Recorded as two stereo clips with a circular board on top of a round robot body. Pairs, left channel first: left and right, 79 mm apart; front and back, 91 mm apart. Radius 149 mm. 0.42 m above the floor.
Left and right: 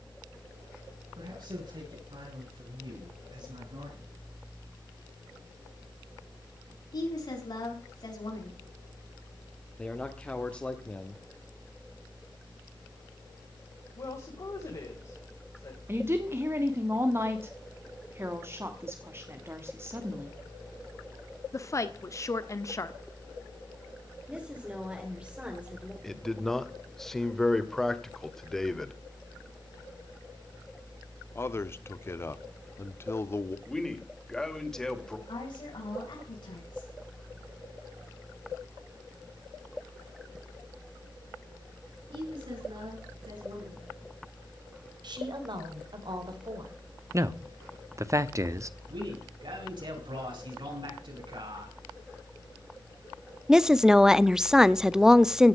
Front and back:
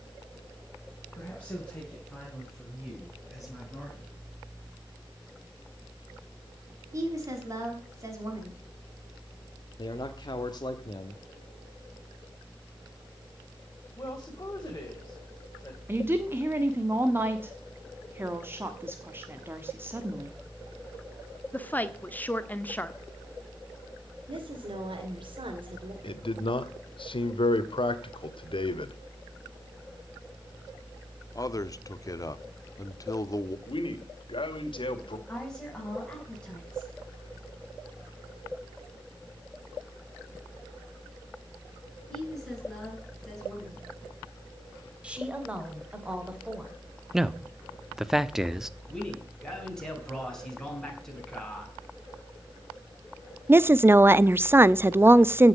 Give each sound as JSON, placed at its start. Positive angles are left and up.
{"t": 1.2, "sound": "a man speaking", "azimuth_deg": -70, "distance_m": 5.5}
{"t": 6.9, "sound": "a woman speaking", "azimuth_deg": 125, "distance_m": 5.5}
{"t": 9.8, "sound": "a man speaking", "azimuth_deg": 20, "distance_m": 1.7}
{"t": 14.0, "sound": "a woman speaking", "azimuth_deg": 55, "distance_m": 3.0}
{"t": 15.9, "sound": "a woman speaking", "azimuth_deg": -125, "distance_m": 1.7}
{"t": 21.5, "sound": "a woman speaking", "azimuth_deg": 65, "distance_m": 1.4}
{"t": 24.3, "sound": "a woman speaking", "azimuth_deg": -165, "distance_m": 2.5}
{"t": 26.0, "sound": "a man speaking", "azimuth_deg": 5, "distance_m": 1.8}
{"t": 31.4, "sound": "a man speaking", "azimuth_deg": 40, "distance_m": 1.2}
{"t": 33.7, "sound": "a man speaking", "azimuth_deg": 10, "distance_m": 2.5}
{"t": 35.3, "sound": "a woman speaking", "azimuth_deg": 80, "distance_m": 5.0}
{"t": 42.1, "sound": "a woman speaking", "azimuth_deg": -85, "distance_m": 7.5}
{"t": 45.0, "sound": "a woman speaking", "azimuth_deg": -105, "distance_m": 3.0}
{"t": 47.1, "sound": "a man speaking", "azimuth_deg": -95, "distance_m": 1.1}
{"t": 48.9, "sound": "a man speaking", "azimuth_deg": -85, "distance_m": 6.5}
{"t": 53.5, "sound": "a woman speaking", "azimuth_deg": -160, "distance_m": 0.7}